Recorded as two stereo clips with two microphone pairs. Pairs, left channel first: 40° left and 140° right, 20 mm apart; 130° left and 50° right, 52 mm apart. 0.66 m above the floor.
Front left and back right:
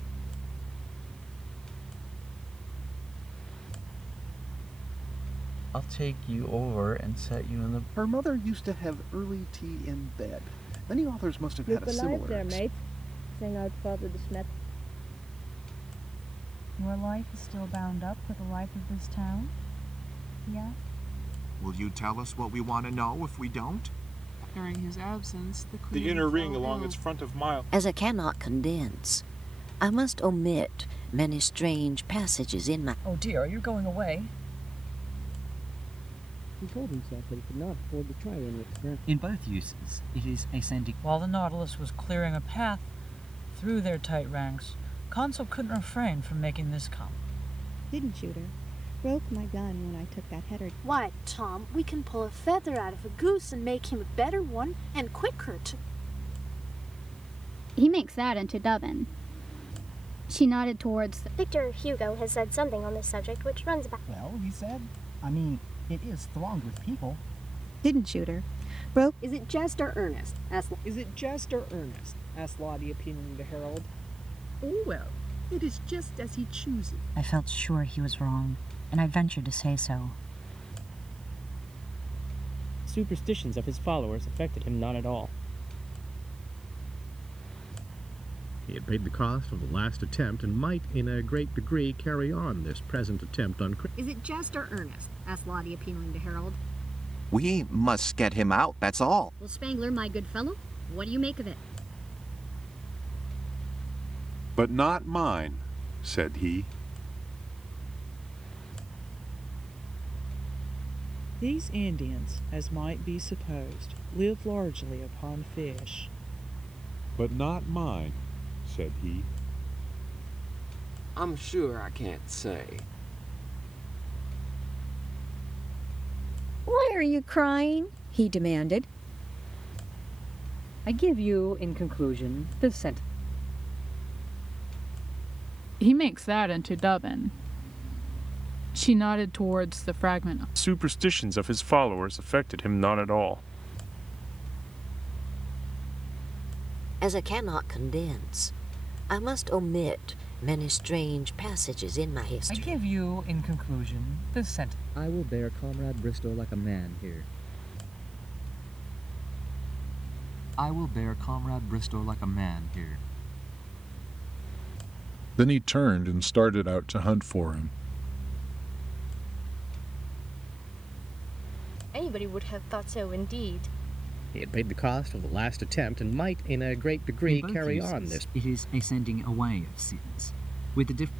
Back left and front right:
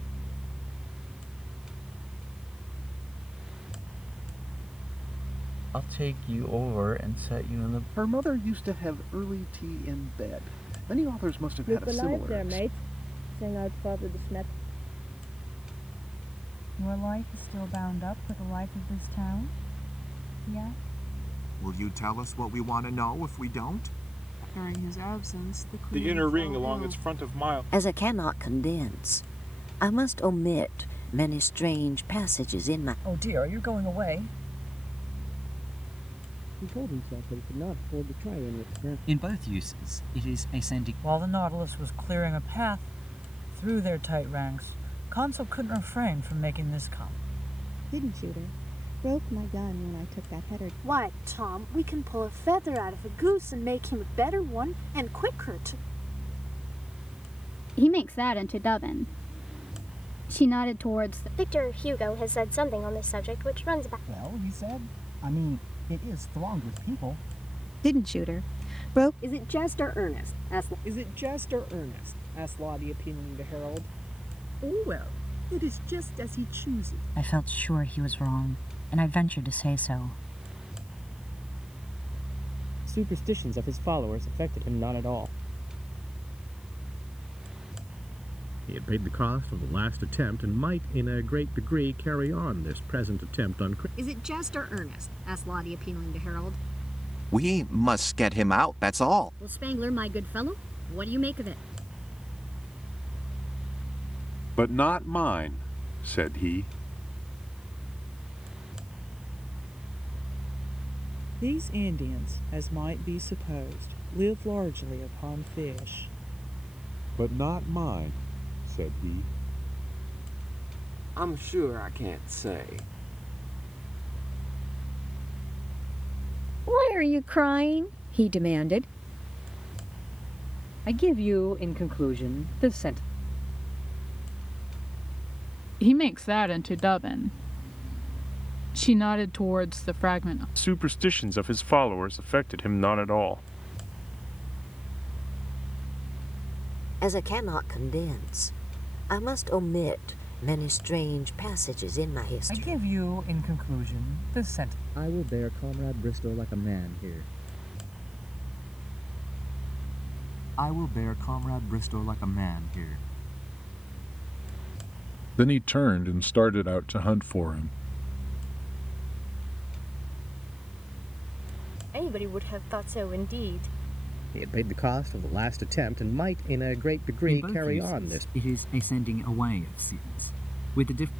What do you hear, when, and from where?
5.7 s a man speaking: straight ahead
8.0 s a man speaking: 85° right
11.7 s a woman speaking: 5° right
16.8 s a woman speaking: 75° left
21.6 s a man speaking: 105° left
24.6 s a woman speaking: 105° left
25.9 s a man speaking: 95° right
27.7 s a woman speaking: 110° left
33.0 s a man speaking: 80° right
36.6 s a man speaking: straight ahead
39.1 s a man speaking: 130° right
41.0 s a man speaking: 20° right
47.9 s a woman speaking: 55° right
50.8 s a woman speaking: 50° right
57.8 s a woman speaking: 170° left
61.4 s a woman speaking: 60° left
64.1 s a man speaking: 70° right
67.8 s a woman speaking: 155° right
69.2 s a woman speaking: 85° left
70.8 s a woman speaking: 10° right
74.6 s a woman speaking: 90° right
77.2 s a woman speaking: 65° left
82.9 s a man speaking: 70° right
88.7 s a man speaking: 5° right
94.0 s a woman speaking: 130° right
97.3 s a man speaking: 25° left
99.4 s a woman speaking: 110° right
104.6 s a man speaking: 165° left
111.4 s a woman speaking: 90° right
117.2 s a man speaking: 50° right
121.2 s a woman speaking: 35° right
126.7 s a woman speaking: 40° right
130.9 s a man speaking: 60° left
135.8 s a woman speaking: 175° right
140.6 s a man speaking: 170° left
147.0 s a woman speaking: 145° left
152.5 s a man speaking: 80° right
154.9 s a man speaking: 50° right
160.6 s a man speaking: 95° left
165.4 s a man speaking: 150° left
171.9 s a woman speaking: 10° right
174.3 s a man speaking: 45° right
177.3 s a man speaking: 75° left